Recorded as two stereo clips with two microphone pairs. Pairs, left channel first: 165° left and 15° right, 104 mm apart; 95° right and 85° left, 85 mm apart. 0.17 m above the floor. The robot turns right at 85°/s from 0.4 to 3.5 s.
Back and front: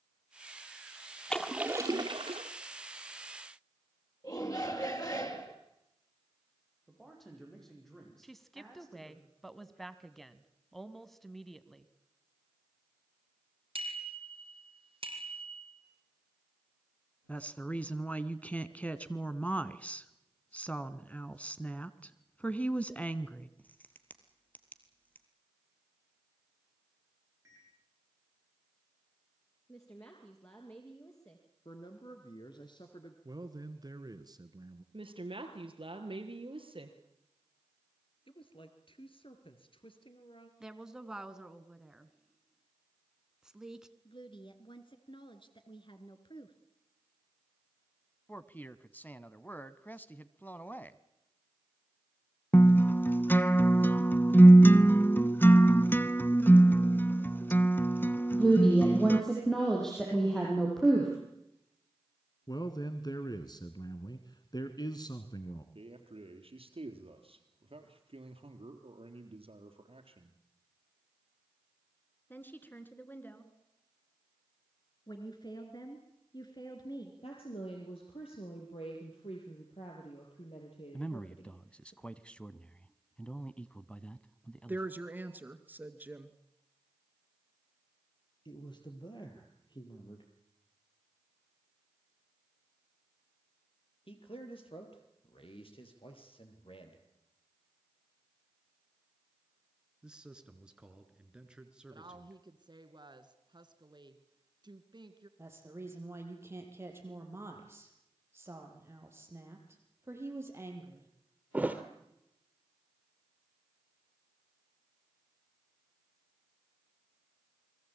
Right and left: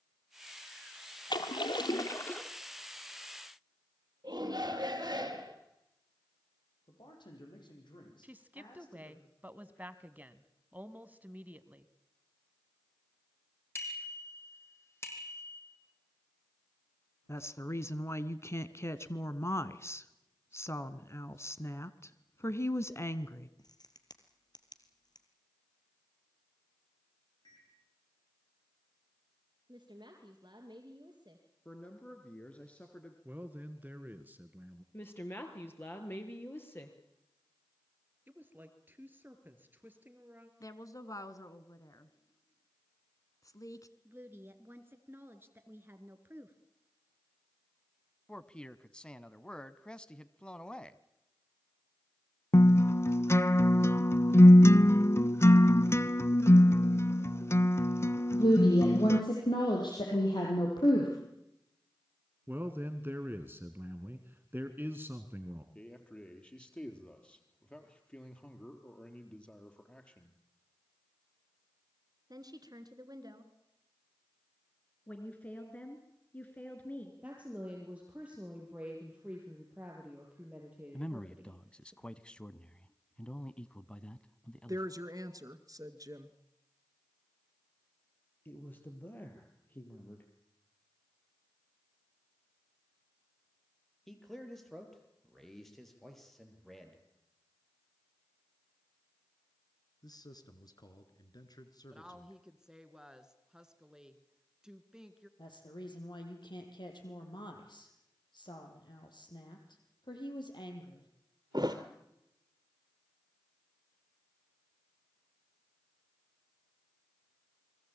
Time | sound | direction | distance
1.3 | a splash | 115° right | 2.5 m
4.2 | a shout | 115° left | 4.5 m
6.9 | a man speaking | 110° right | 8.5 m
8.2 | a woman speaking | 75° left | 1.3 m
13.8 | a bicycle bell | 40° right | 5 m
17.3 | a woman speaking | 125° right | 1.4 m
23.6 | a crack | 120° right | 2.5 m
27.4 | a microwave | 75° right | 7 m
29.7 | a woman speaking | 105° left | 3.5 m
31.6 | a man speaking | 165° right | 2.5 m
33.2 | a man speaking | 20° left | 1.9 m
34.9 | a woman speaking | 35° right | 4 m
38.3 | a woman speaking | 150° left | 3 m
40.6 | a woman speaking | 95° right | 1.9 m
44.0 | a woman speaking | 145° left | 3 m
48.3 | a man speaking | 150° right | 1.0 m
52.5 | a guitar | 130° right | 0.7 m
58.3 | a woman speaking | 110° right | 6.5 m
62.5 | a man speaking | 140° left | 1.6 m
65.8 | a man speaking | 20° right | 4 m
72.3 | a woman speaking | 100° left | 2.5 m
75.1 | a woman speaking | 160° right | 3 m
77.2 | a woman speaking | 160° left | 4.5 m
80.9 | a man speaking | 135° right | 1.0 m
84.7 | a woman speaking | 50° left | 2 m
88.5 | a man speaking | 160° right | 5 m
94.1 | a man speaking | straight behind | 5 m
100.0 | a man speaking | 95° right | 3 m
101.9 | a woman speaking | 5° left | 2.5 m
105.4 | a woman speaking | 80° right | 5.5 m
111.5 | a thud | 60° left | 2.5 m